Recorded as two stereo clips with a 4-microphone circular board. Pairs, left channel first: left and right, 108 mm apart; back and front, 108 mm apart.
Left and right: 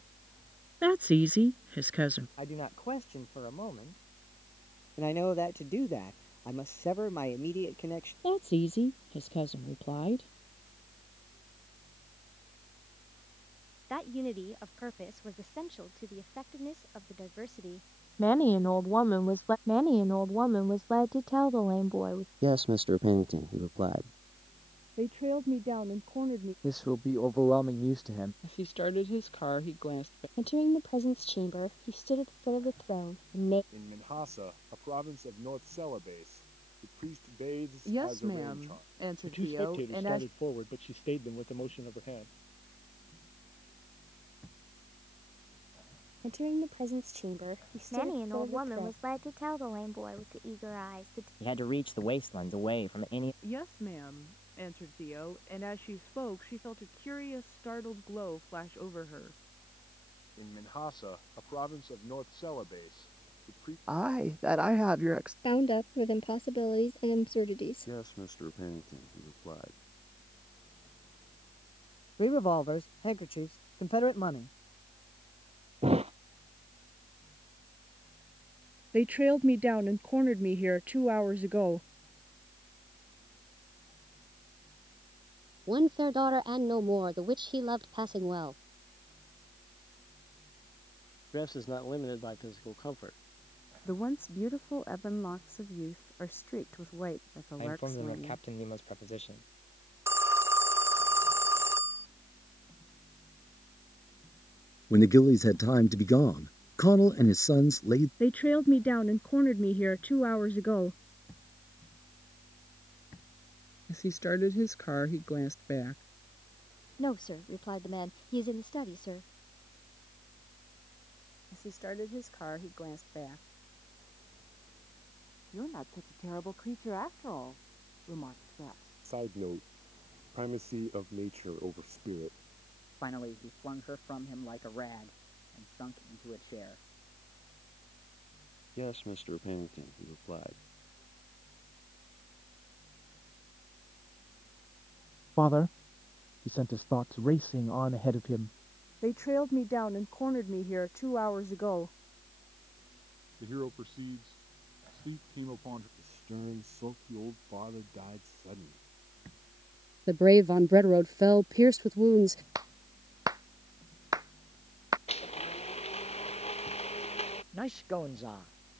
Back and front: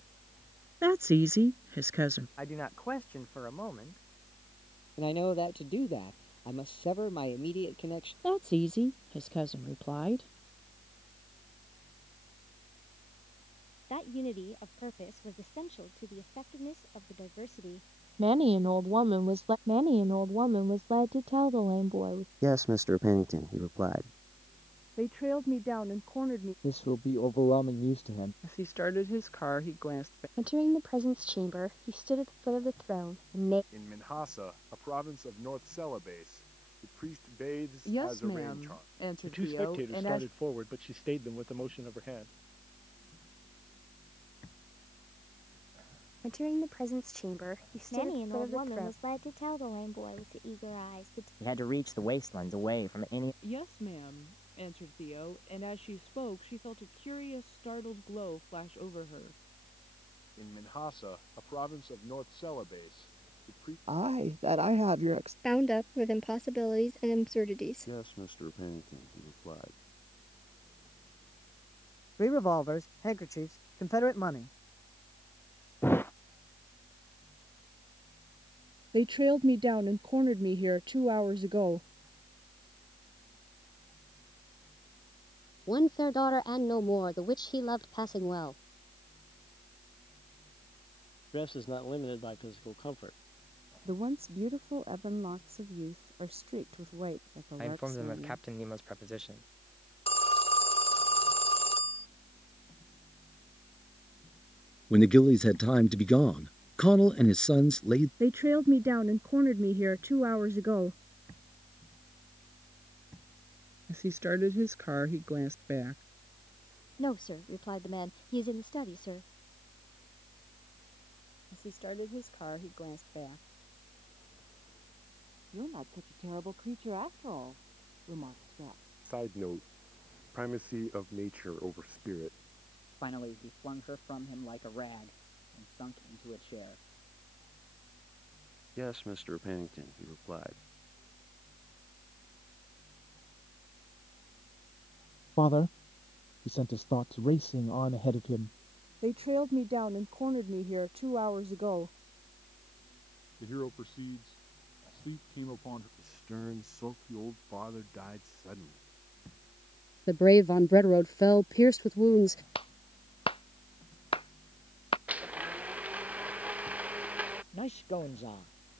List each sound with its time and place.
0.8 s a woman speaking: 35° right
2.4 s a man speaking: 105° left
5.0 s a man speaking: 155° left
8.2 s a woman speaking: 100° left
13.9 s a woman speaking: straight behind
18.2 s a woman speaking: 15° left
19.7 s a woman speaking: 5° right
22.4 s a man speaking: 65° right
25.0 s a woman speaking: 90° right
26.6 s a man speaking: straight behind
28.4 s a woman speaking: 115° left
30.4 s a woman speaking: 80° left
33.7 s a man speaking: 80° right
37.9 s a woman speaking: 135° right
39.2 s a man speaking: 85° left
46.2 s a woman speaking: 95° right
47.9 s a woman speaking: 165° right
51.4 s a man speaking: 125° left
53.4 s a woman speaking: 160° left
60.4 s a man speaking: 135° left
63.9 s a woman speaking: 10° right
65.4 s a woman speaking: 95° left
67.9 s a man speaking: 140° left
72.2 s a man speaking: 120° left
75.8 s a thud: 110° right
78.9 s a woman speaking: 20° right
85.7 s a woman speaking: 130° right
91.3 s a man speaking: 140° left
93.8 s a woman speaking: 20° left
97.6 s a man speaking: 85° left
100.1 s a phone ringing: 155° right
104.9 s a man speaking: 105° left
108.2 s a woman speaking: 30° left
113.9 s a woman speaking: 50° left
117.0 s a woman speaking: 135° left
121.5 s a woman speaking: 150° left
125.5 s a woman speaking: 30° left
129.1 s a man speaking: 75° right
133.0 s a man speaking: 140° left
138.8 s a man speaking: 85° left
145.4 s a man speaking: 165° left
149.0 s a woman speaking: 25° left
153.4 s a man speaking: 135° right
156.0 s a man speaking: 85° right
160.1 s a woman speaking: 135° right
162.6 s a clap: 145° right
165.1 s a blender: 75° left
167.5 s a man speaking: 175° right